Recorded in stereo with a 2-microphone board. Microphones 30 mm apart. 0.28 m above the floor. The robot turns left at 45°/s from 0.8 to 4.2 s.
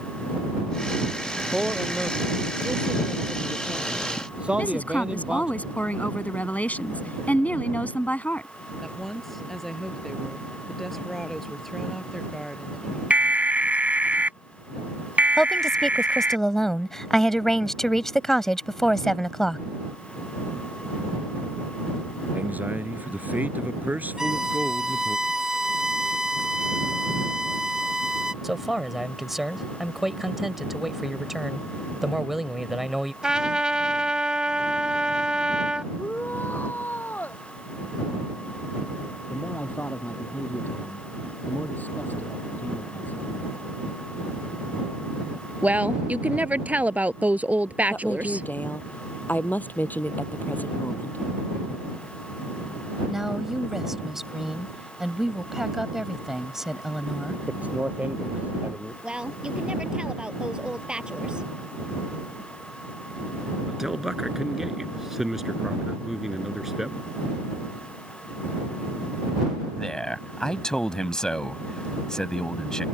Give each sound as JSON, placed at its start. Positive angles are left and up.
{"t": 1.5, "sound": "a man speaking", "azimuth_deg": -20}
{"t": 4.6, "sound": "a woman speaking", "side_deg": 60}
{"t": 8.8, "sound": "a woman speaking", "side_deg": 5}
{"t": 13.1, "sound": "an alarm", "side_deg": -60}
{"t": 15.4, "sound": "a woman speaking", "side_deg": 15}
{"t": 22.3, "sound": "a man speaking", "side_deg": -75}
{"t": 24.2, "sound": "a violin", "side_deg": -20}
{"t": 28.4, "sound": "a man speaking", "side_deg": -10}
{"t": 33.2, "sound": "a trumpet", "side_deg": -30}
{"t": 36.0, "sound": "a shout", "side_deg": 80}
{"t": 39.3, "sound": "a man speaking", "side_deg": 75}
{"t": 45.6, "sound": "a woman speaking", "side_deg": -55}
{"t": 47.9, "sound": "a woman speaking", "side_deg": 80}
{"t": 53.1, "sound": "a woman speaking", "side_deg": -15}
{"t": 57.5, "sound": "a man speaking", "side_deg": -60}
{"t": 59.0, "sound": "a woman speaking", "side_deg": -35}
{"t": 63.7, "sound": "a man speaking", "side_deg": -15}
{"t": 69.8, "sound": "a man speaking", "side_deg": 25}